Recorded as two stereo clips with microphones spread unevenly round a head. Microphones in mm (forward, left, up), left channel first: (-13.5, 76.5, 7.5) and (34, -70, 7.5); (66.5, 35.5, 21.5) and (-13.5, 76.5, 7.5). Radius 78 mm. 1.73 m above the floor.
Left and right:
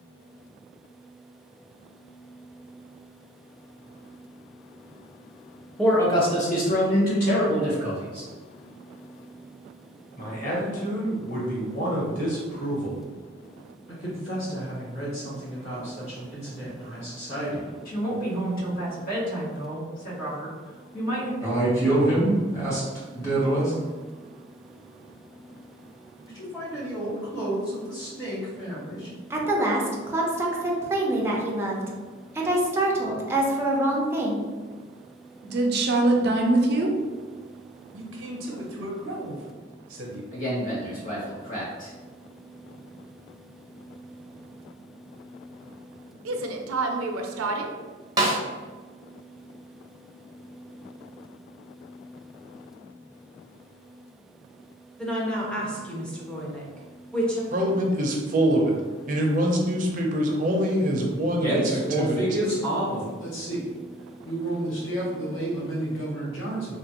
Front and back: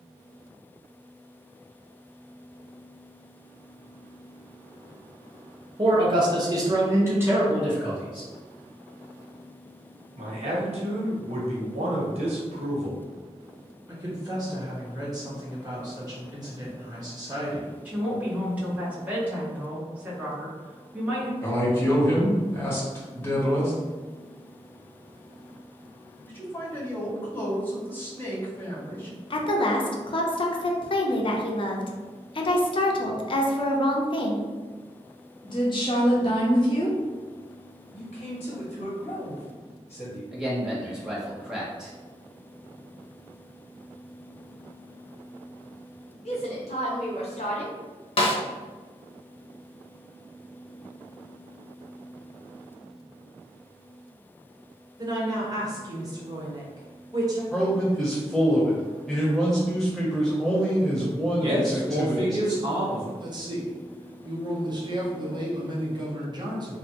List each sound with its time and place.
5.8 s a man speaking: 165° right, 0.7 m; by 8.3 s 75° left, 1.9 m
10.2 s a man speaking: 155° left, 1.1 m
13.9 s a woman speaking: 95° left, 1.7 m
17.9 s a woman speaking: 75° left, 1.6 m
21.4 s a man speaking: 35° left, 1.7 m
26.3 s a man speaking: 40° left, 1.8 m
29.3 s a woman speaking: 5° left, 0.6 m
35.4 s a woman speaking: 65° right, 0.6 m
37.9 s a man speaking: 80° right, 0.8 m
40.3 s a man speaking: 65° left, 1.6 m
46.2 s a woman speaking: 80° right, 0.5 m
48.2 s a snare drum: straight ahead, 0.8 m
55.0 s a woman speaking: 175° right, 0.6 m
57.5 s a man speaking: 110° right, 0.5 m
61.4 s a man speaking: straight behind, 0.6 m
63.2 s a man speaking: 105° left, 0.9 m